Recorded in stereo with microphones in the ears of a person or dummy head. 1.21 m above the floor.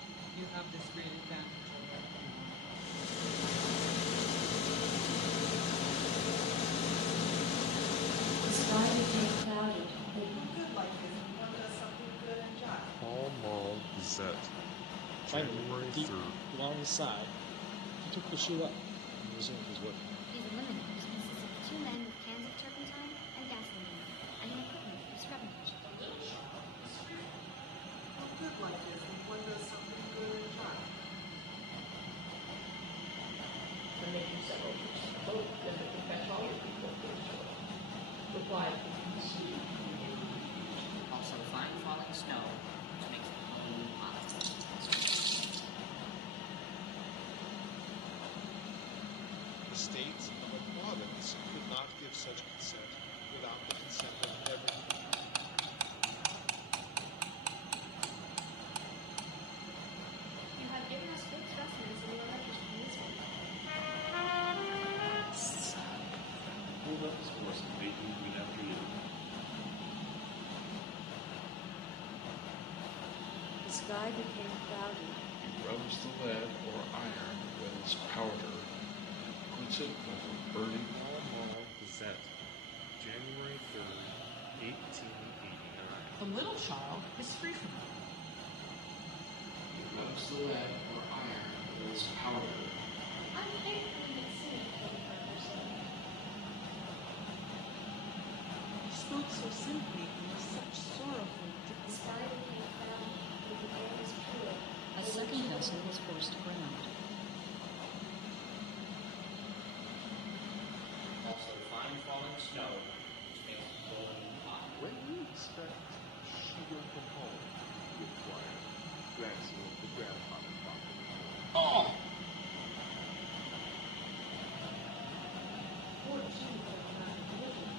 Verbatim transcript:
you have this great advantage already. The sky became clouded. Good like this. One does something good and just. Pall Mall Gazette, January third. Along the side, he took the shoe up and resumed his work. These eliminators consist of two men with cans of turpentine and gasoline, and an equipment for scrubbing it. Well, good like this, and one does something good and just. I'm making several trips. Both of the pathology location. Replied to the sea. Also, fine falling snow, which makes the whole hot. The states of a province could not give such consent without the consent of everyone. You have given us good specimens in your letters from this one. Hold up his horse and wait between afternoon. The sky became cloudy. He rubs the lead or iron with his powder. Puts it over burning. Pall Mall Gazette, January third, eighteen eighty-nine. The little child is free from it. He rubs the lead or iron with his powder. I'm thankful that sin twenty-five percent. He spoke so simply and with such sorrowful joy. The sky became cloudy, but the air was pure. A second vessel was forced aground. Also, fine falling snow, which makes it cold and hot. When do you expect Sheila from home? He inquired, glancing at the grandfather clock. Oh! Fourteen.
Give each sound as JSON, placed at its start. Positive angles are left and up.
{"t": 0.3, "sound": "a woman speaking", "side_deg": -55, "distance_m": 0.9}
{"t": 2.8, "sound": "a rattle", "side_deg": 30, "distance_m": 0.7}
{"t": 8.4, "sound": "a woman speaking", "side_deg": -85, "distance_m": 5.5}
{"t": 10.3, "sound": "a woman speaking", "side_deg": 40, "distance_m": 7.0}
{"t": 13.0, "sound": "a man speaking", "side_deg": 15, "distance_m": 0.5}
{"t": 15.3, "sound": "a man speaking", "side_deg": -25, "distance_m": 0.7}
{"t": 20.3, "sound": "a woman speaking", "side_deg": 10, "distance_m": 1.3}
{"t": 25.8, "sound": "a woman speaking", "side_deg": -50, "distance_m": 7.5}
{"t": 28.2, "sound": "a woman speaking", "side_deg": -75, "distance_m": 3.0}
{"t": 34.0, "sound": "a woman speaking", "side_deg": -30, "distance_m": 1.3}
{"t": 39.0, "sound": "a man speaking", "side_deg": -45, "distance_m": 5.5}
{"t": 41.1, "sound": "a man speaking", "side_deg": 80, "distance_m": 2.5}
{"t": 44.2, "sound": "a splash", "side_deg": -20, "distance_m": 0.8}
{"t": 49.7, "sound": "a man speaking", "side_deg": 40, "distance_m": 0.8}
{"t": 53.7, "sound": "cutlery clinking", "side_deg": -75, "distance_m": 0.9}
{"t": 60.6, "sound": "a woman speaking", "side_deg": -40, "distance_m": 2.0}
{"t": 63.7, "sound": "a trumpet", "side_deg": 70, "distance_m": 2.0}
{"t": 65.3, "sound": "whispering", "side_deg": 0, "distance_m": 0.5}
{"t": 66.7, "sound": "a man speaking", "side_deg": -50, "distance_m": 2.0}
{"t": 73.6, "sound": "a woman speaking", "side_deg": 10, "distance_m": 0.8}
{"t": 75.4, "sound": "a man speaking", "side_deg": 10, "distance_m": 2.0}
{"t": 80.9, "sound": "a man speaking", "side_deg": -40, "distance_m": 0.7}
{"t": 86.2, "sound": "a woman speaking", "side_deg": -15, "distance_m": 1.3}
{"t": 89.7, "sound": "a man speaking", "side_deg": -65, "distance_m": 8.0}
{"t": 93.3, "sound": "a woman speaking", "side_deg": -25, "distance_m": 5.5}
{"t": 98.8, "sound": "a woman speaking", "side_deg": 0, "distance_m": 1.0}
{"t": 101.8, "sound": "a woman speaking", "side_deg": -55, "distance_m": 4.0}
{"t": 105.0, "sound": "a woman speaking", "side_deg": -25, "distance_m": 0.9}
{"t": 111.2, "sound": "a man speaking", "side_deg": -40, "distance_m": 5.0}
{"t": 114.7, "sound": "a man speaking", "side_deg": 20, "distance_m": 0.7}
{"t": 121.5, "sound": "a shout", "side_deg": -25, "distance_m": 0.5}
{"t": 126.0, "sound": "a woman speaking", "side_deg": -70, "distance_m": 2.5}